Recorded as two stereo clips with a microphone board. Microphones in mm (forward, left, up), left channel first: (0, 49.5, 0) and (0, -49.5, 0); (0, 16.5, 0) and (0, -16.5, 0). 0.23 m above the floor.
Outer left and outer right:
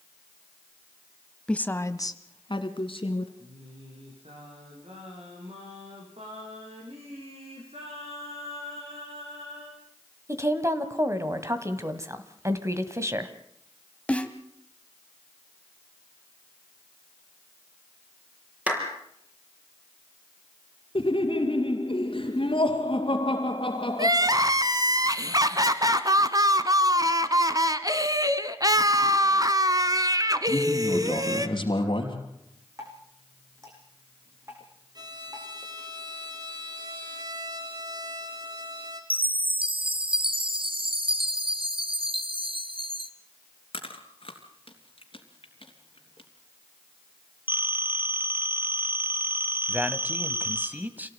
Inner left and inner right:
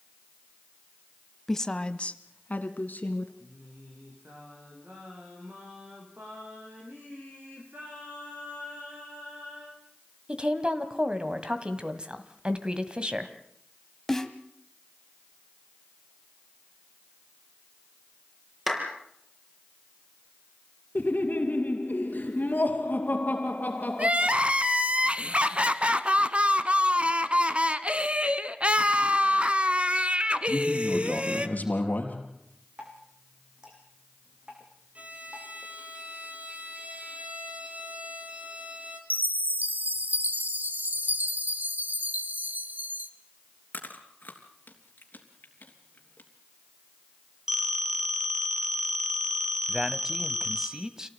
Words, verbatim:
Besides, added Lucian with Ni sa ga ma pa ni sa. He came down the corridor talking to himself and greeted Fisher. Your daughter is my wife? Vanity and conceit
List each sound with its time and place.
1.5 s a woman speaking: 10° left (ahead or behind), 1.1 m; by 3.3 s 65° left (ahead or behind), 2.5 m
3.4 s singing: 80° right, 8 m
10.3 s a woman speaking: 30° right (ahead or behind), 1.7 m
14.1 s a snare drum: 15° left (ahead or behind), 1.4 m
18.7 s a clap: 15° right (ahead or behind), 5.5 m
20.9 s laughter: 60° left (ahead or behind), 2.5 m
24.0 s crying: 35° right (ahead or behind), 1.0 m
30.5 s a man speaking: 50° left (ahead or behind), 4.5 m
32.8 s dripping: 30° right (ahead or behind), 6.5 m
35.0 s a violin: 40° right (ahead or behind), 3 m
39.1 s a chime: 60° right (ahead or behind), 1.3 m
43.7 s chewing: 65° left (ahead or behind), 3.5 m
47.5 s a phone ringing: 15° right (ahead or behind), 3 m
49.7 s a man speaking: 15° right (ahead or behind), 1.1 m